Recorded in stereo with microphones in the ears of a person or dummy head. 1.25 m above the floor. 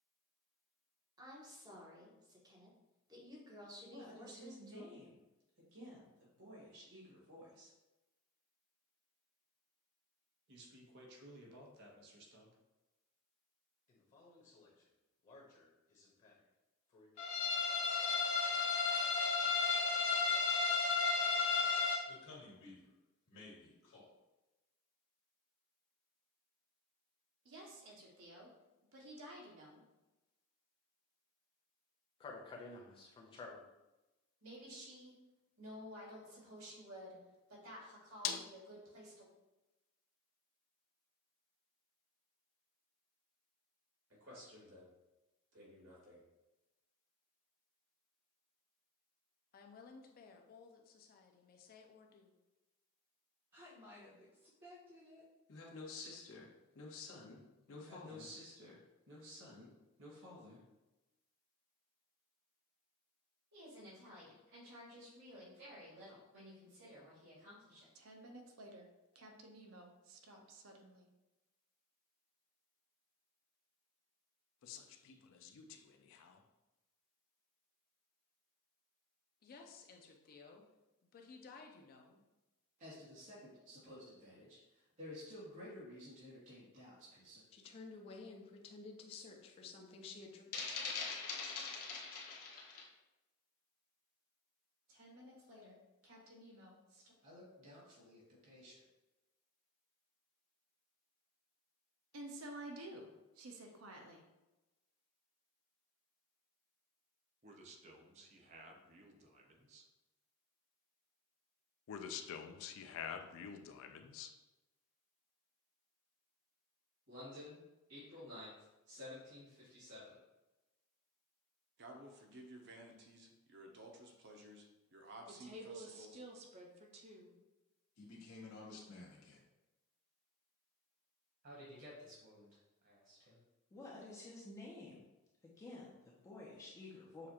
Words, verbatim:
I'm sorry, said Kenneth, that you girls should be well, forced to... That was his name. Again, the boyish, eager voice. You speak quite truly about that, Mister Stump. In the following selection, larger is emphatic. For the cunning beaver may be caught. Yes, answered Theo, but he died, you know. Carter cut in on us from Charlie. Maybe she... No, I don't suppose she would, but that jacal would be a good place to... I questioned them. They knew nothing. I am willing to bear all that society may say or do. I might have expected it. You have no sister, no son, no father. No sister, no son, no father. He is an Italian, and charges really very little when you consider what he accomplished. Ten minutes later, Captain Nemo stopped suddenly. For such people as you two, anyhow. Yes, answered Theo, but he died, you know. As to the second supposed advantage, there is still greater reason to entertain doubts concerning. She turned away and pretended to search for something she had driven. Ten minutes later, Captain Nemo stopped. I looked doubtfully at the patient. And so I do, she said quietly. Were the stones he had real diamonds? Were the stones he had real diamonds? London, April ninth, seventeen fifty-seven. God will forgive your vanities, your adulterous pleasures, your obscene festivals. The table is still spread for two. He became an honest man again. How did he get this wound? I asked him. What is his name? Again, the boyish, eager voice.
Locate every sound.
1.2 s a woman speaking: 20° right (ahead or behind), 1.2 m
3.8 s a woman speaking: 80° right, 2.5 m
10.5 s a man speaking: 65° right (ahead or behind), 1.2 m
13.9 s a man speaking: 40° left (ahead or behind), 1.1 m
17.2 s a violin: 40° left (ahead or behind), 1.0 m
22.1 s a man speaking: 75° left (ahead or behind), 2.0 m
27.4 s a woman speaking: 75° right (ahead or behind), 0.9 m
32.2 s a man speaking: 30° left (ahead or behind), 0.9 m
34.4 s a woman speaking: 85° right, 2 m
38.2 s a snare drum: 65° left (ahead or behind), 0.6 m
44.1 s a man speaking: 75° right (ahead or behind), 2 m
49.5 s a woman speaking: 45° left (ahead or behind), 0.6 m
53.5 s a woman speaking: 30° right (ahead or behind), 1.3 m
55.5 s a man speaking: 70° left (ahead or behind), 1.4 m
57.8 s a man speaking: 70° right (ahead or behind), 1.8 m
63.5 s a woman speaking: 90° right, 2 m
68.0 s a woman speaking: 85° right, 0.8 m
74.6 s a man speaking: 70° left (ahead or behind), 0.6 m
79.4 s a woman speaking: 45° left (ahead or behind), 0.7 m
82.8 s a man speaking: 45° right (ahead or behind), 2.5 m
87.5 s a woman speaking: 35° left (ahead or behind), 0.8 m
90.5 s a rattle: 45° left (ahead or behind), 1.2 m
94.9 s a woman speaking: 80° right, 1.8 m
97.2 s a man speaking: 45° right (ahead or behind), 2 m
102.1 s a woman speaking: 80° right, 0.6 m
107.4 s a man speaking: 35° right (ahead or behind), 0.6 m
111.9 s a man speaking: 70° left (ahead or behind), 0.5 m
117.1 s a man speaking: 80° right, 2.5 m
121.8 s a man speaking: 60° right (ahead or behind), 0.8 m
125.3 s a woman speaking: 35° right (ahead or behind), 0.6 m
128.0 s a man speaking: 85° left, 1.6 m
131.4 s a man speaking: 60° right (ahead or behind), 1.1 m
133.7 s a woman speaking: 20° left (ahead or behind), 0.8 m